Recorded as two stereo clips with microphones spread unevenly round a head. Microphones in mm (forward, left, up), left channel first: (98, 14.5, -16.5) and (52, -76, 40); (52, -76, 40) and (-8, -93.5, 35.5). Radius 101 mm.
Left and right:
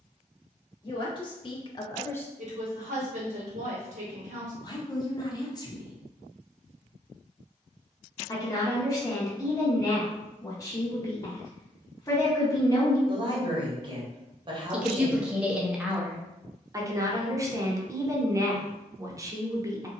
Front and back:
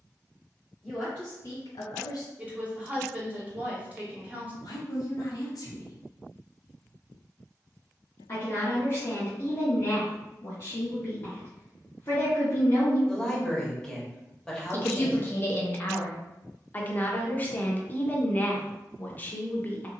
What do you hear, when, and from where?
0.8 s a woman speaking: 110° left, 0.8 m; by 2.3 s straight ahead, 0.8 m
2.4 s a woman speaking: 100° right, 1.3 m
4.6 s a woman speaking: 30° left, 0.8 m
8.3 s a woman speaking: 65° left, 0.7 m
13.1 s a woman speaking: 65° right, 1.2 m
14.7 s a woman speaking: 10° left, 0.7 m
16.7 s a woman speaking: 50° right, 0.8 m